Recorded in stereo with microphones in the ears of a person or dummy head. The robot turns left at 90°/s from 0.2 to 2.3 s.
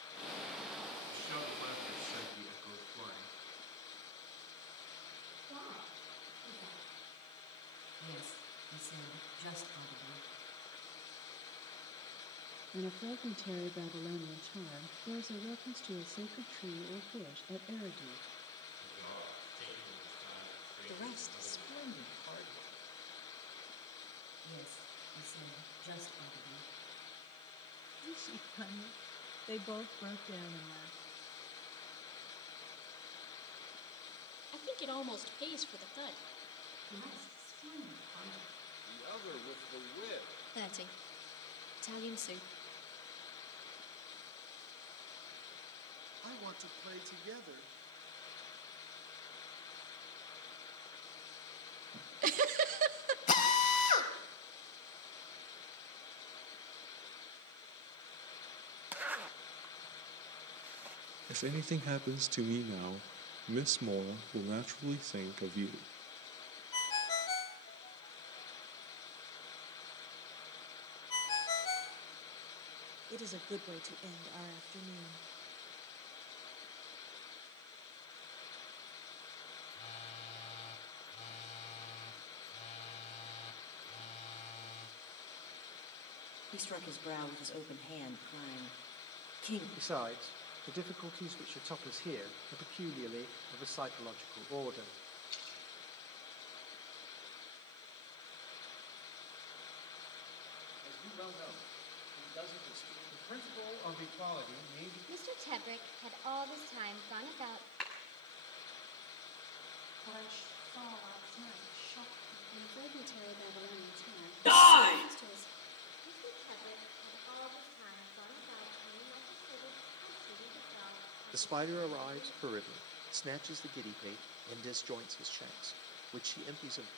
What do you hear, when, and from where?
1.1 s a man speaking: 55° right, 8.5 m; by 3.3 s 160° right, 8.5 m
5.5 s a woman speaking: 25° right (ahead or behind), 6.5 m
8.0 s a woman speaking: 80° left, 7.5 m
12.7 s a woman speaking: centre (ahead or behind), 1.0 m
18.8 s a man speaking: 70° left (ahead or behind), 9.5 m
20.9 s a woman speaking: 60° left (ahead or behind), 2 m
24.4 s a woman speaking: 85° left, 7.5 m
28.0 s a woman speaking: 10° left (ahead or behind), 0.7 m
34.5 s a woman speaking: 20° left (ahead or behind), 1.3 m
36.9 s a woman speaking: 20° right (ahead or behind), 10 m
38.9 s a man speaking: 70° left (ahead or behind), 2.5 m
40.5 s a woman speaking: 60° left (ahead or behind), 1.5 m
46.2 s a man speaking: 75° right (ahead or behind), 1.0 m
51.9 s a giggle: 50° right (ahead or behind), 0.8 m
53.3 s a drill: 50° left (ahead or behind), 3 m
58.9 s a zipper: 5° right (ahead or behind), 0.5 m
61.3 s a man speaking: 45° right (ahead or behind), 0.6 m
66.7 s a ringtone: 25° left (ahead or behind), 0.7 m
73.1 s a woman speaking: 15° right (ahead or behind), 0.6 m
79.7 s a phone buzzing: 40° left (ahead or behind), 1.4 m
86.5 s a woman speaking: 50° left (ahead or behind), 2.5 m
89.8 s a man speaking: 5° right (ahead or behind), 1.1 m
95.3 s dripping: 30° left (ahead or behind), 6.5 m
100.8 s a man speaking: 10° left (ahead or behind), 6 m
103.1 s a man speaking: 40° left (ahead or behind), 4.5 m
105.1 s a woman speaking: 35° right (ahead or behind), 1.2 m
107.8 s a clap: 5° left (ahead or behind), 6.5 m
110.0 s a woman speaking: 25° left (ahead or behind), 6.5 m
112.5 s a woman speaking: 60° left (ahead or behind), 3.5 m
114.5 s a shout: 45° left (ahead or behind), 1.9 m
116.0 s a woman speaking: 70° left (ahead or behind), 4.5 m
121.3 s a man speaking: 25° right (ahead or behind), 0.5 m